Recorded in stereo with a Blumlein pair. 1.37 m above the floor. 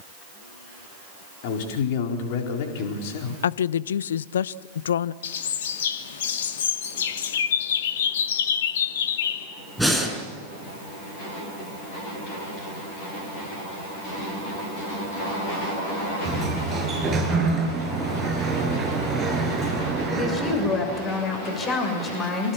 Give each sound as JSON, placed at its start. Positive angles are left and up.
{"t": 1.4, "sound": "a man speaking", "azimuth_deg": 50, "distance_m": 4.5}
{"t": 3.4, "sound": "a woman speaking", "azimuth_deg": 65, "distance_m": 0.6}
{"t": 5.2, "sound": "a bird", "azimuth_deg": 60, "distance_m": 2.5}
{"t": 9.8, "sound": "breathing", "azimuth_deg": 0, "distance_m": 5.5}
{"t": 16.2, "sound": "a sliding door", "azimuth_deg": -25, "distance_m": 6.0}
{"t": 20.1, "sound": "a woman speaking", "azimuth_deg": 20, "distance_m": 6.5}